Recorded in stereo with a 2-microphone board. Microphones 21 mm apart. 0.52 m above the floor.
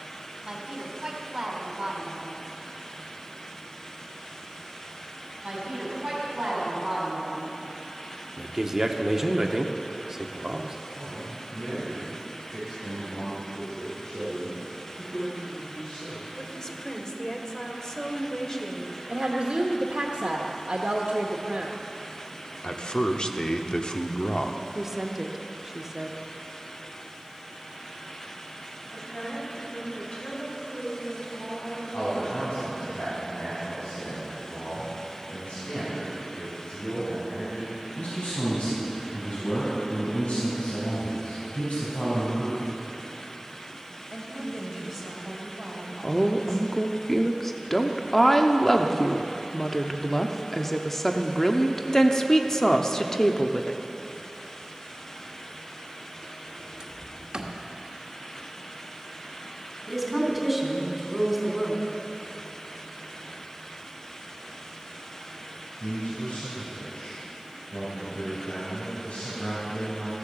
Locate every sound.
0.4 s a woman speaking: 30° right (ahead or behind), 1.8 m
5.4 s a woman speaking: 30° right (ahead or behind), 3 m
8.4 s a man speaking: 20° right (ahead or behind), 0.9 m
10.9 s a man speaking: 70° left (ahead or behind), 5.5 m
16.4 s a woman speaking: 30° left (ahead or behind), 1.5 m
19.1 s a woman speaking: 50° right (ahead or behind), 1.0 m
22.6 s a man speaking: 40° left (ahead or behind), 0.9 m
24.8 s a woman speaking: 15° right (ahead or behind), 0.8 m
28.9 s a woman speaking: 45° left (ahead or behind), 4 m
31.9 s a man speaking: 70° left (ahead or behind), 5 m
38.0 s a man speaking: 75° left (ahead or behind), 4 m
44.1 s a woman speaking: 10° left (ahead or behind), 3 m
46.0 s a woman speaking: 10° left (ahead or behind), 0.7 m
51.9 s a woman speaking: 25° left (ahead or behind), 0.8 m
56.5 s a sliding door: 40° right (ahead or behind), 1.1 m
59.9 s a woman speaking: centre (ahead or behind), 3.5 m
65.8 s a man speaking: 70° left (ahead or behind), 3 m